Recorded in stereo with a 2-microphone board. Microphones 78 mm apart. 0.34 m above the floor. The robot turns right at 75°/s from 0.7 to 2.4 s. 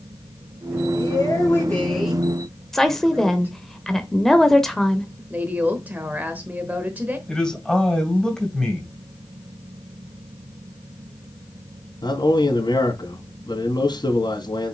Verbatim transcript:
Here we be. Precisely then, and at no other time. Lady Oldtower asked me about it today. It is I. Look at me. Not only in America, but in most civilized lands,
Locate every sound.
0.9 s a woman speaking: 100° left, 3 m; by 3.5 s 150° right, 3 m
2.7 s a woman speaking: 5° left (ahead or behind), 0.9 m
5.3 s a woman speaking: 20° right (ahead or behind), 1.2 m
7.3 s a man speaking: 10° left (ahead or behind), 2.5 m
12.0 s a man speaking: 70° left (ahead or behind), 2.5 m